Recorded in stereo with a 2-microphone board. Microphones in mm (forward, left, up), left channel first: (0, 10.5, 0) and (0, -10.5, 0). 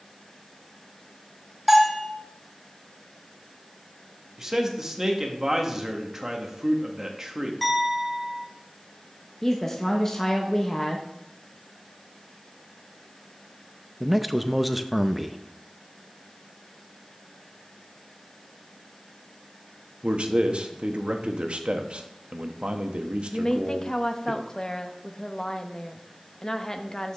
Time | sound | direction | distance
1.7 | a bell | 5° right (ahead or behind) | 3.5 m
4.4 | a man speaking | 25° right (ahead or behind) | 1.4 m
7.6 | a clink | 10° left (ahead or behind) | 5.5 m
9.4 | a woman speaking | 20° left (ahead or behind) | 0.9 m
14.0 | a man speaking | 5° right (ahead or behind) | 0.5 m
20.0 | a man speaking | 55° right (ahead or behind) | 1.0 m
23.3 | a woman speaking | 30° left (ahead or behind) | 0.8 m